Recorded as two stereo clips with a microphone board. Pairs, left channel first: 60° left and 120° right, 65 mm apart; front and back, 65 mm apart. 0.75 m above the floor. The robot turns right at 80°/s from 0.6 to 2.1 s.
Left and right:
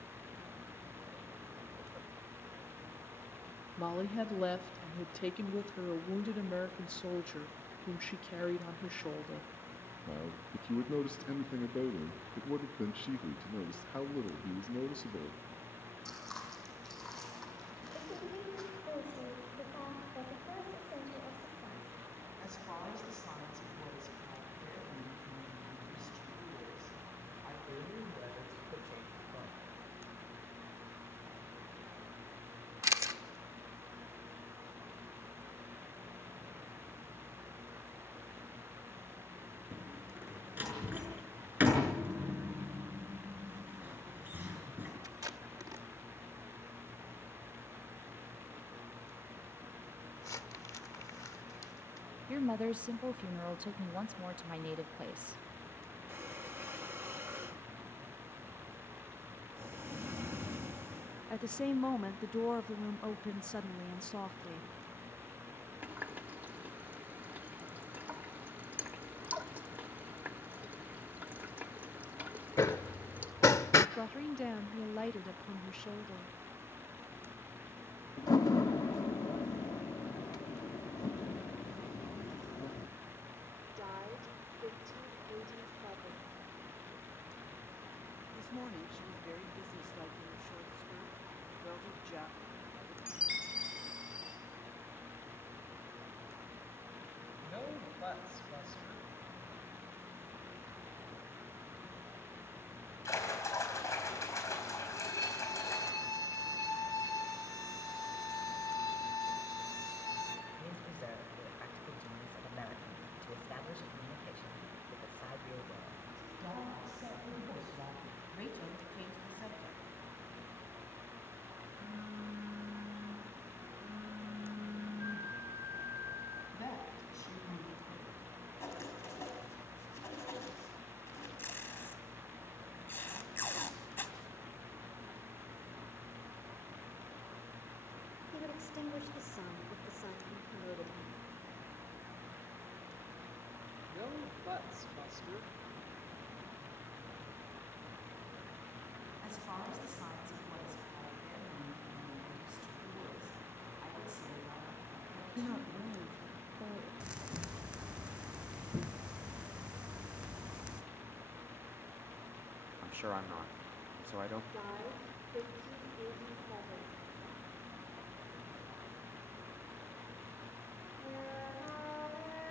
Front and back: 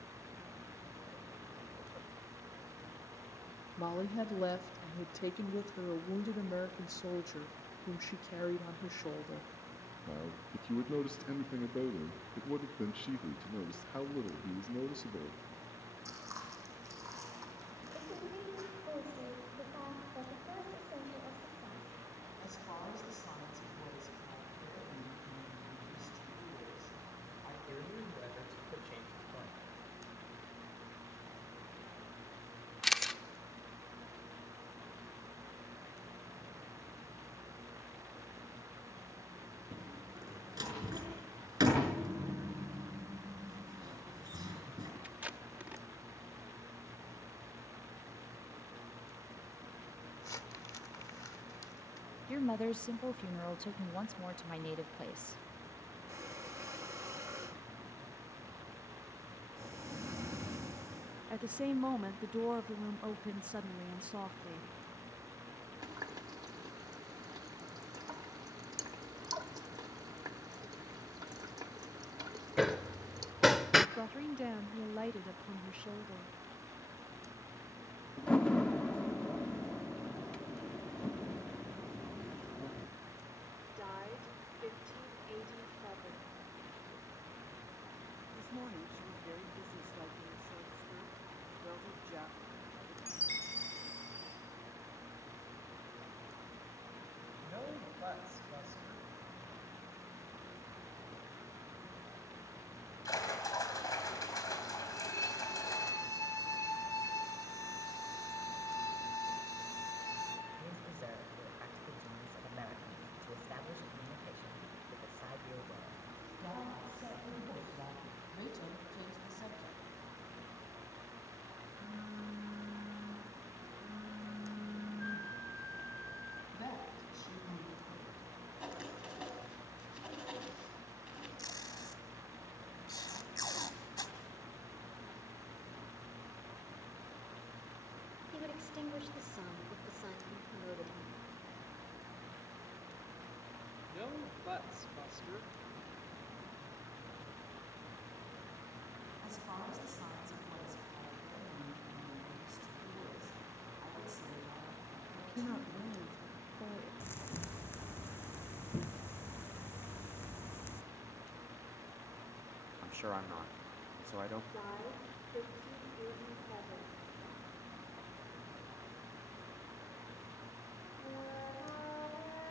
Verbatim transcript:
Molly had left and had taken with her a wounded American soldier whom she carried on her shoulder. Now, if you had noticed anything about him, it would have been chiefly to notice how little he was noticeable. As far as the science of what is called hair beauty can be reduced to the words, I barely endeavor to put Jane to flight. Your mother's simple funeral took me once more to my native place. At the same moment, the door of the room opened suddenly and softly. Fluttering down, he alighted upon her shoulder. Died fifteen eighty-seven. This morning she was very businesslike in her short skirt, belted jacket. No buts, Buster. He has preserved the practical genius of American to establish a communication with the sidereal world. While upset with the horse walk, Rachel changed the subject. That she only heard. He would extinguish the sun if the sun incommoded him. No buts, Buster. As far as the science of what is called hair beauty can be reduced to words, I would say that I cannot wait for it. I'm sure I'm not, so I don't. Died fifteen eighty-seven.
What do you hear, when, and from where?
3.8 s a woman speaking: 10° right, 1.0 m
10.1 s a man speaking: 40° left, 1.0 m
16.1 s chewing: 140° left, 6 m
17.9 s a woman speaking: 120° left, 3.5 m
22.4 s a woman speaking: 20° right, 7 m
27.7 s a man speaking: 85° right, 4 m
32.8 s a camera shutter: 85° right, 1.0 m
39.7 s a door slam: straight behind, 6.5 m
45.0 s tape being pulled: 115° right, 1.1 m
50.2 s crumpling: 30° left, 0.9 m
52.3 s a woman speaking: 65° right, 0.6 m
56.1 s breathing: 160° right, 1.1 m
61.3 s a woman speaking: 125° left, 0.5 m
65.8 s a running tap: straight behind, 1.0 m
72.6 s hammering: 95° left, 0.7 m
74.0 s a woman speaking: 125° left, 0.5 m
78.2 s a door slam: 75° left, 0.8 m
83.8 s a woman speaking: 105° right, 2 m
88.3 s a woman speaking: 135° left, 1.1 m
93.1 s a chime: 45° right, 4.5 m
97.4 s a woman speaking: 135° left, 4 m
103.0 s a splash: 25° left, 4.5 m
104.9 s a violin: 40° left, 5.5 m
110.6 s a man speaking: 125° left, 3 m
116.2 s a woman speaking: 120° right, 5 m
118.3 s a woman speaking: 5° right, 4.5 m
121.7 s a phone buzzing: 145° right, 7.5 m
125.0 s a flute: 80° right, 5.5 m
126.5 s a woman speaking: 25° left, 6.5 m
128.6 s writing: 105° left, 5.5 m
131.4 s tape being pulled: 5° left, 2.5 m
138.3 s a woman speaking: 105° left, 2.5 m
143.9 s a woman speaking: 105° right, 1.8 m
149.2 s a woman speaking: 165° left, 6.5 m
155.2 s a woman speaking: 70° right, 1.2 m
157.0 s a thud: 50° right, 1.5 m
162.8 s a man speaking: 160° right, 1.1 m
164.5 s a woman speaking: 55° right, 3 m
171.0 s a flute: 15° right, 5 m